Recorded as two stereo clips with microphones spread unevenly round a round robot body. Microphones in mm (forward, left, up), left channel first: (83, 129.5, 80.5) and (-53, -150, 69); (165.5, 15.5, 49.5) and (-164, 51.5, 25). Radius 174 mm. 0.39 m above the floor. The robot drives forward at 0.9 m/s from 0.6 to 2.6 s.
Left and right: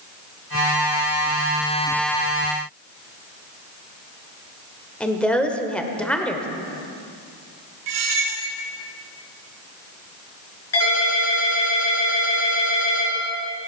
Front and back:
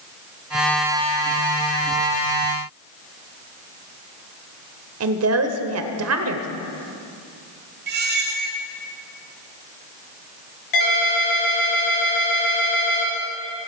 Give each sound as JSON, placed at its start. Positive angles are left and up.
{"t": 5.0, "sound": "a woman speaking", "azimuth_deg": 150, "distance_m": 1.4}
{"t": 7.9, "sound": "a squeak", "azimuth_deg": -130, "distance_m": 1.1}
{"t": 10.7, "sound": "a ringtone", "azimuth_deg": 20, "distance_m": 5.0}